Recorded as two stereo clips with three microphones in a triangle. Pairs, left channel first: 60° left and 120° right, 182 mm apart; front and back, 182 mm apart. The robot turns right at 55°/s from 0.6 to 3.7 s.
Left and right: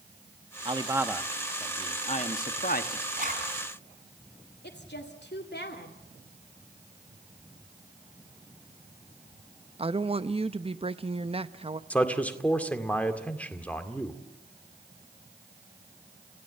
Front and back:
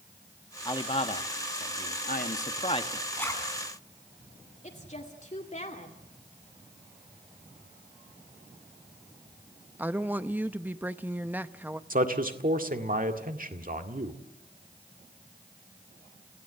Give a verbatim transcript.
Ali Baba, said he, I am surprised. It's just too bad. I don't want you to be breaking your neck, however. Such as forcing my attentions on you.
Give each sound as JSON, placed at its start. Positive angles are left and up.
{"t": 0.7, "sound": "a man speaking", "azimuth_deg": -65, "distance_m": 1.2}
{"t": 3.2, "sound": "a zipper", "azimuth_deg": -85, "distance_m": 4.5}
{"t": 4.6, "sound": "a woman speaking", "azimuth_deg": 50, "distance_m": 2.0}
{"t": 9.8, "sound": "a woman speaking", "azimuth_deg": -110, "distance_m": 0.7}
{"t": 11.9, "sound": "a man speaking", "azimuth_deg": 140, "distance_m": 1.9}